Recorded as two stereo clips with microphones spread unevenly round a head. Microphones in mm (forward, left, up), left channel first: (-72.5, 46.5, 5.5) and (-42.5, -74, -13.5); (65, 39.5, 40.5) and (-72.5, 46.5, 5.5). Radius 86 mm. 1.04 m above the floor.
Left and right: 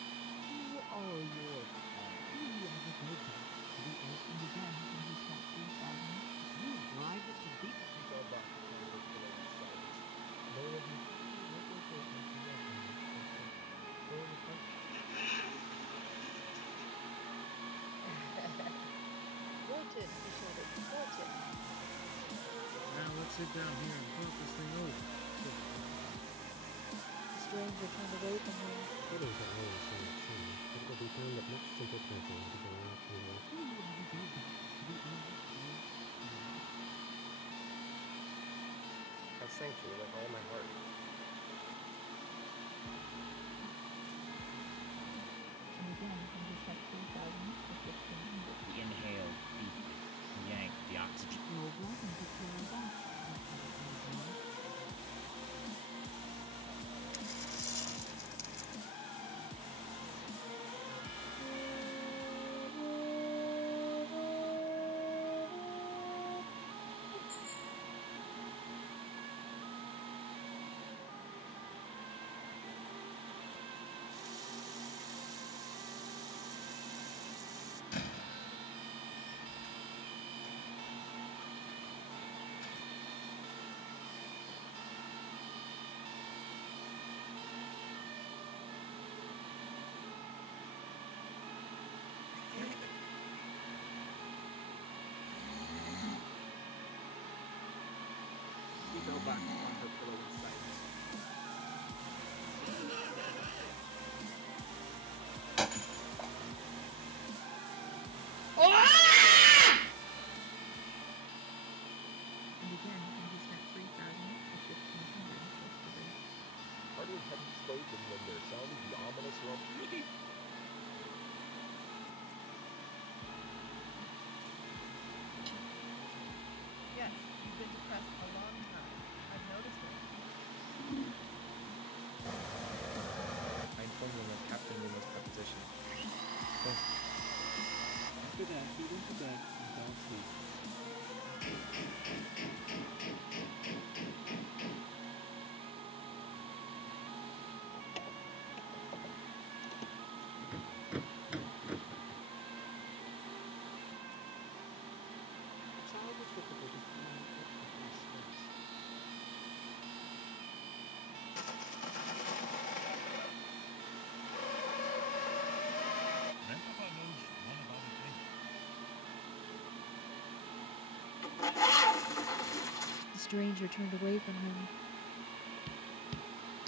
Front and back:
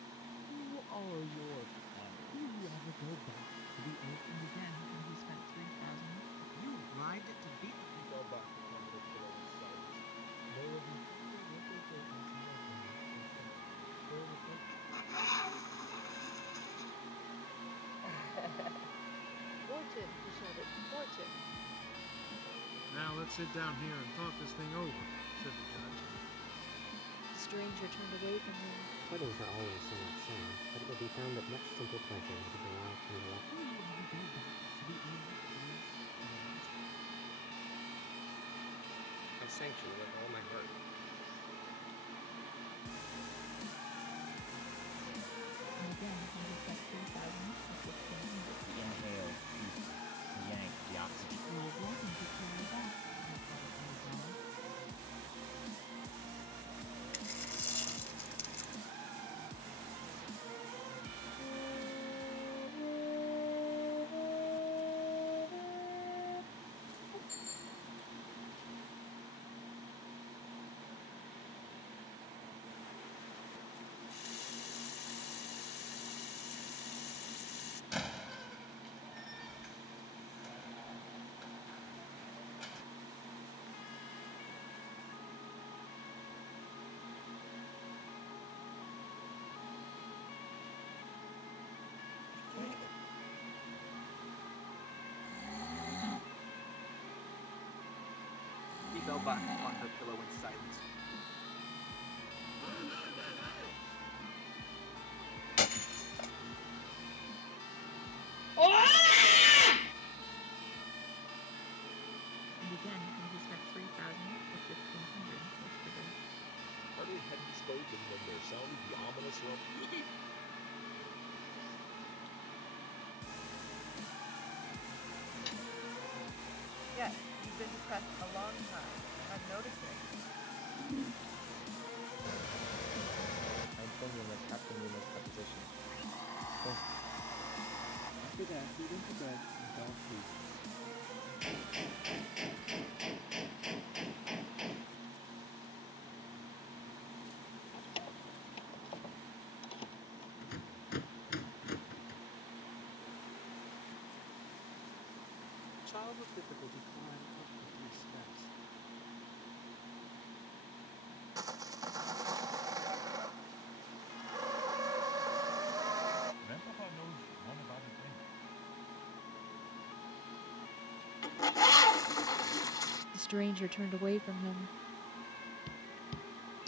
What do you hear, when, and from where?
0.5 s a man speaking: 55° right
2.3 s a man speaking: 40° left
4.3 s a woman speaking: 5° right
6.5 s a man speaking: 15° right
8.0 s a man speaking: 50° right
10.5 s a man speaking: 15° right
14.7 s a bird: 60° left
18.0 s laughter: 65° left
19.6 s a woman speaking: 95° right
22.9 s a man speaking: 80° left
27.3 s a woman speaking: straight ahead
29.0 s a man speaking: 100° left
33.5 s a man speaking: 35° left
39.4 s a man speaking: straight ahead
45.8 s a woman speaking: 50° right
48.7 s a man speaking: 70° right
51.5 s a woman speaking: 40° left
57.1 s a dropped coin: 55° left
61.4 s a flute: 45° left
67.3 s a bicycle bell: 70° left
74.1 s a running tap: 5° right
77.9 s a door slam: 90° left
92.3 s a squeak: 60° right
95.2 s snoring: 75° left
98.9 s a man speaking: 80° left
102.6 s a shout: 95° right
105.6 s breaking glass: 15° left
108.6 s a scream: 60° right
112.6 s a woman speaking: 80° left
117.0 s a man speaking: 35° left
119.7 s a giggle: 20° right
125.5 s a snare drum: 10° right
126.9 s a woman speaking: 95° left
130.5 s a whoosh: 100° left
132.2 s a squeak: 25° left
133.8 s a man speaking: 75° right
135.8 s a blender: 80° right
138.2 s a man speaking: 65° right
141.4 s a gunshot: 90° left
147.7 s keys jangling: 45° left
150.4 s a rattle: 10° left
155.8 s a man speaking: 55° left
161.4 s sawing: 110° left
166.4 s a man speaking: 75° right
171.2 s a bird: 60° left
173.1 s a woman speaking: 100° left
175.7 s tapping: 50° right